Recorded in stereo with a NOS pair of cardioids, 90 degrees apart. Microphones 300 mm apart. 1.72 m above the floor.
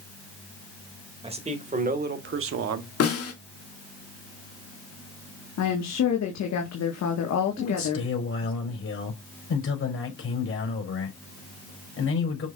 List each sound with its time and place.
1.2 s a man speaking: 20° right, 3 m; by 2.9 s 70° right, 1.2 m
3.0 s a snare drum: 55° left, 2.5 m
5.6 s a woman speaking: 65° left, 1.9 m
7.6 s a man speaking: 45° left, 5 m